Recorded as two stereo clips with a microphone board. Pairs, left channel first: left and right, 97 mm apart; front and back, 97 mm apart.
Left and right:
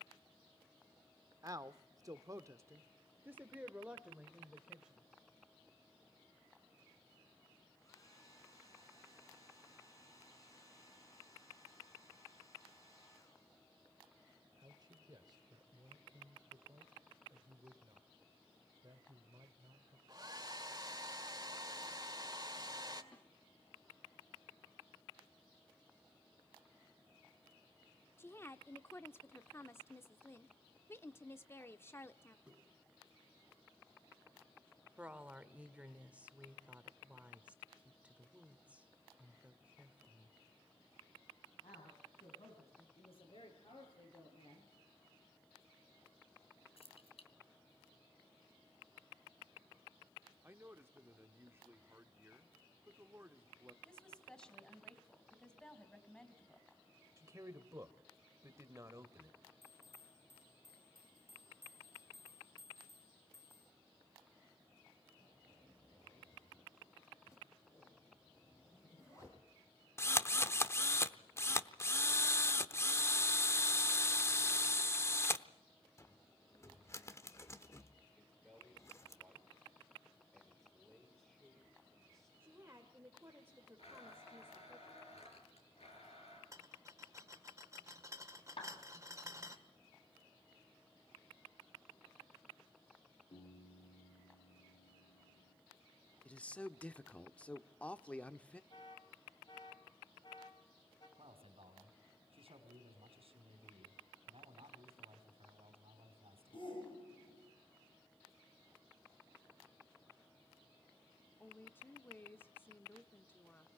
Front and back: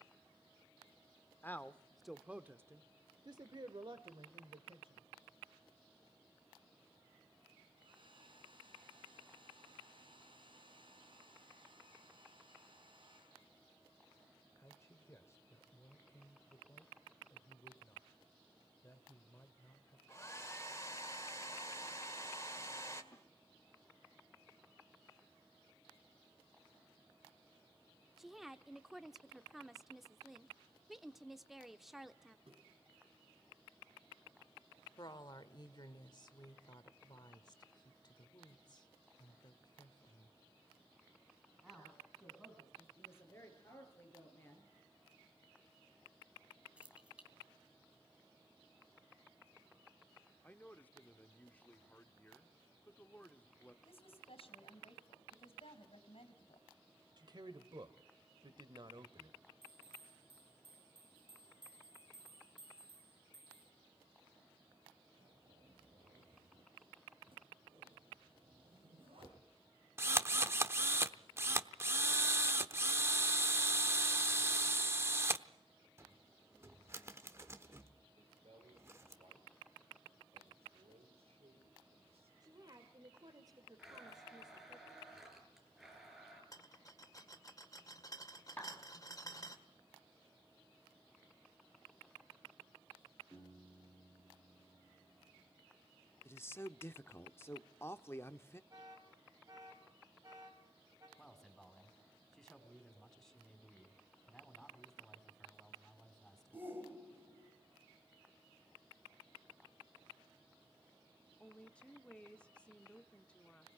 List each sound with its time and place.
1.4 s a man speaking: 55° right, 0.9 m; by 5.0 s 175° right, 1.8 m
7.8 s a hair dryer: 145° left, 5.5 m
14.6 s a man speaking: 55° right, 1.6 m
20.1 s a hair dryer: 55° right, 2 m
23.1 s a snare drum: 40° left, 0.9 m
28.2 s a woman speaking: 95° left, 0.7 m
32.5 s a splash: 170° right, 6.5 m
35.0 s a woman speaking: 15° right, 1.5 m
41.6 s a man speaking: 95° left, 4.5 m
43.0 s a woman speaking: 65° left, 7 m
46.8 s keys jangling: 100° left, 2.5 m
50.4 s a man speaking: 50° right, 1.1 m
53.9 s a woman speaking: 10° left, 3.5 m
57.2 s a man speaking: 145° right, 1.5 m
59.6 s a bell: 30° right, 2.5 m
65.2 s a zipper: 145° left, 8.5 m
70.0 s a drill: 130° left, 0.8 m
76.0 s a cupboard door: 130° left, 1.3 m
78.2 s a man speaking: 175° left, 8.5 m
82.4 s a woman speaking: 150° right, 2.0 m
83.8 s a blender: 95° left, 6 m
86.5 s a rattle: 40° right, 2.0 m
88.6 s a clap: 70° left, 3.5 m
93.3 s a piano: 110° left, 5.5 m
96.2 s a man speaking: 30° left, 0.8 m
98.7 s an alarm: 130° left, 4 m
101.2 s a man speaking: 85° right, 3.5 m
106.5 s a shout: 110° left, 2.5 m
111.4 s a woman speaking: 60° left, 0.9 m